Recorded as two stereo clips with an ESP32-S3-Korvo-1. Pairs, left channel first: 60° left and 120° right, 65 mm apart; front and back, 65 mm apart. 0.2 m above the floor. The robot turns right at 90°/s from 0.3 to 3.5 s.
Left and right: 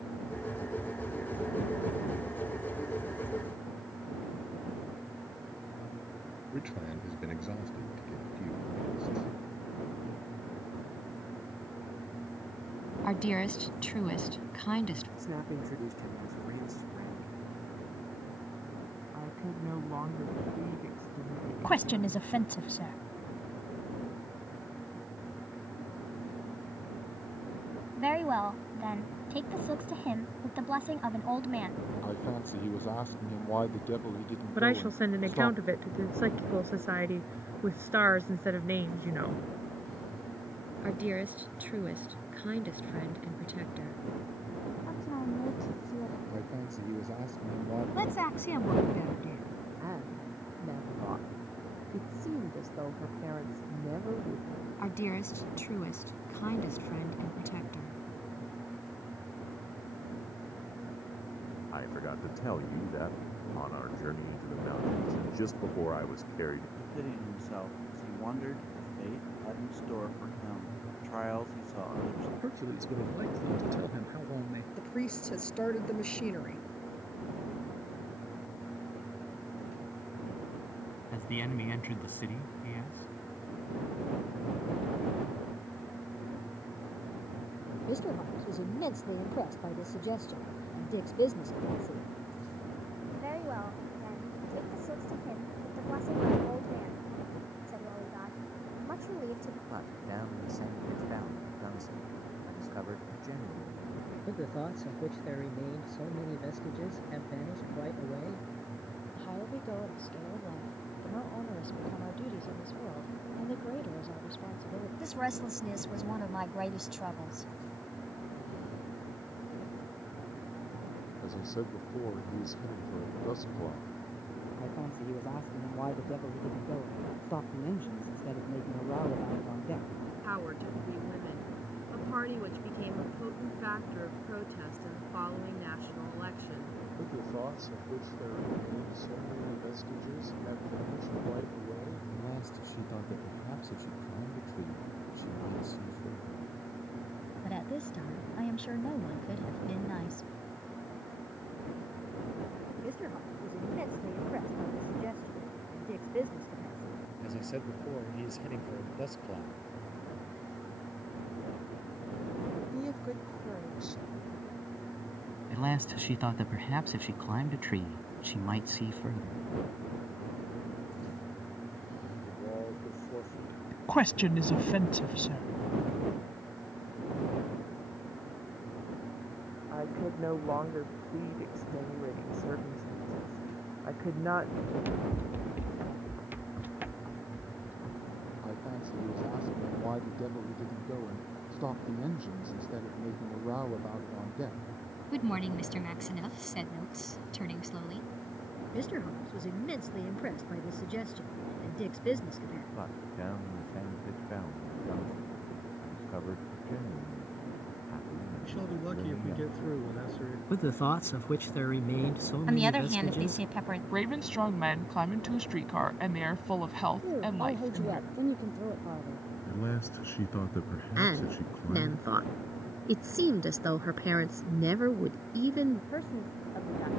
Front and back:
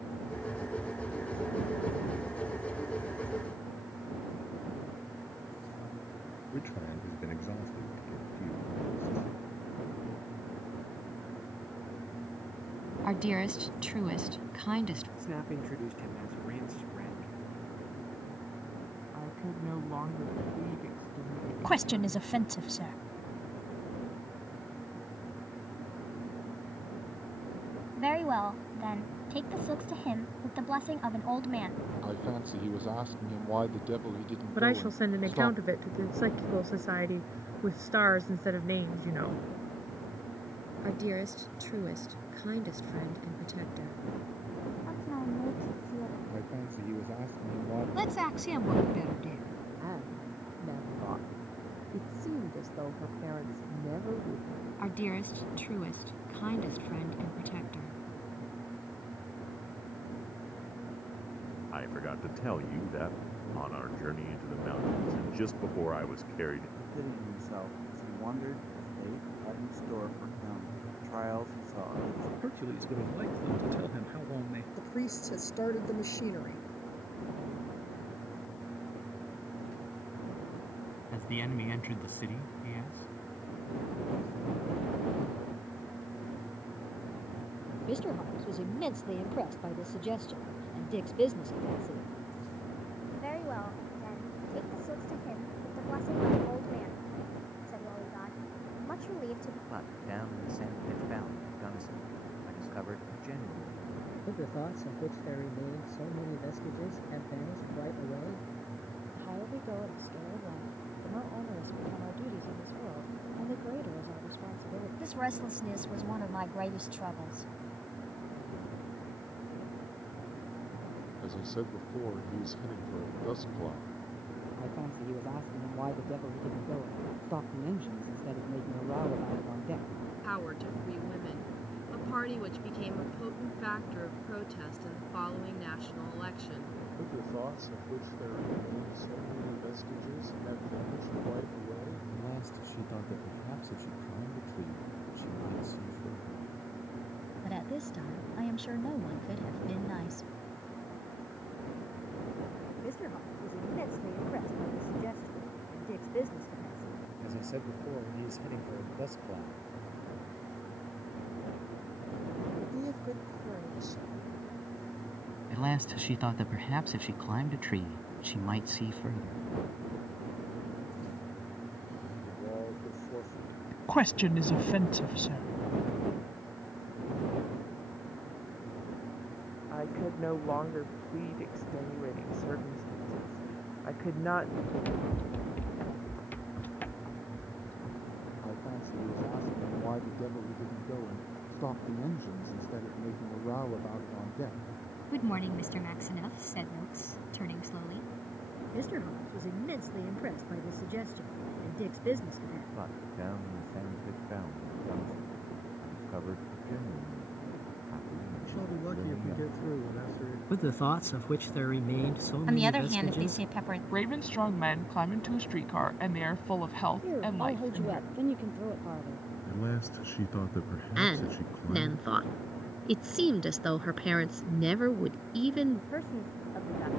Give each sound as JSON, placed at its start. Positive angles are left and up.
{"t": 6.5, "sound": "a man speaking", "azimuth_deg": -45}
{"t": 13.0, "sound": "a woman speaking", "azimuth_deg": 120}
{"t": 15.2, "sound": "a man speaking", "azimuth_deg": -105}
{"t": 19.1, "sound": "a woman speaking", "azimuth_deg": -130}
{"t": 21.5, "sound": "a woman speaking", "azimuth_deg": 80}
{"t": 27.9, "sound": "a woman speaking", "azimuth_deg": -145}
{"t": 32.0, "sound": "a man speaking", "azimuth_deg": 115}
{"t": 34.5, "sound": "a woman speaking", "azimuth_deg": -160}
{"t": 40.8, "sound": "a woman speaking", "azimuth_deg": 180}
{"t": 44.9, "sound": "a woman speaking", "azimuth_deg": 50}
{"t": 46.3, "sound": "a man speaking", "azimuth_deg": -125}
{"t": 48.0, "sound": "a woman speaking", "azimuth_deg": 90}
{"t": 49.8, "sound": "a woman speaking", "azimuth_deg": -155}
{"t": 54.8, "sound": "a woman speaking", "azimuth_deg": 45}
{"t": 61.7, "sound": "a man speaking", "azimuth_deg": 75}
{"t": 66.8, "sound": "a man speaking", "azimuth_deg": 150}
{"t": 72.4, "sound": "a man speaking", "azimuth_deg": -135}
{"t": 74.8, "sound": "a woman speaking", "azimuth_deg": -10}
{"t": 81.1, "sound": "a man speaking", "azimuth_deg": 30}
{"t": 87.9, "sound": "a woman speaking", "azimuth_deg": 80}
{"t": 93.2, "sound": "a woman speaking", "azimuth_deg": -75}
{"t": 99.7, "sound": "a man speaking", "azimuth_deg": -110}
{"t": 104.3, "sound": "a man speaking", "azimuth_deg": -25}
{"t": 109.2, "sound": "a woman speaking", "azimuth_deg": 130}
{"t": 115.0, "sound": "a woman speaking", "azimuth_deg": 175}
{"t": 121.2, "sound": "a man speaking", "azimuth_deg": 75}
{"t": 124.6, "sound": "a man speaking", "azimuth_deg": 115}
{"t": 130.2, "sound": "a woman speaking", "azimuth_deg": -80}
{"t": 137.0, "sound": "a man speaking", "azimuth_deg": -145}
{"t": 142.1, "sound": "a man speaking", "azimuth_deg": 35}
{"t": 147.4, "sound": "a woman speaking", "azimuth_deg": 70}
{"t": 152.8, "sound": "a woman speaking", "azimuth_deg": -55}
{"t": 157.2, "sound": "a man speaking", "azimuth_deg": 145}
{"t": 162.6, "sound": "a woman speaking", "azimuth_deg": 165}
{"t": 165.5, "sound": "a man speaking", "azimuth_deg": -140}
{"t": 172.2, "sound": "a man speaking", "azimuth_deg": 25}
{"t": 173.7, "sound": "a woman speaking", "azimuth_deg": 30}
{"t": 179.7, "sound": "a woman speaking", "azimuth_deg": -80}
{"t": 184.6, "sound": "running footsteps", "azimuth_deg": -65}
{"t": 188.4, "sound": "a man speaking", "azimuth_deg": -50}
{"t": 195.1, "sound": "a woman speaking", "azimuth_deg": -20}
{"t": 198.7, "sound": "a woman speaking", "azimuth_deg": 135}
{"t": 202.8, "sound": "a man speaking", "azimuth_deg": 130}
{"t": 208.4, "sound": "a man speaking", "azimuth_deg": -20}
{"t": 210.5, "sound": "a man speaking", "azimuth_deg": 30}
{"t": 212.5, "sound": "a woman speaking", "azimuth_deg": -145}
{"t": 213.9, "sound": "a woman speaking", "azimuth_deg": -50}
{"t": 217.0, "sound": "a woman speaking", "azimuth_deg": -125}
{"t": 219.5, "sound": "a man speaking", "azimuth_deg": 30}
{"t": 221.0, "sound": "a woman speaking", "azimuth_deg": -100}
{"t": 225.9, "sound": "a man speaking", "azimuth_deg": 45}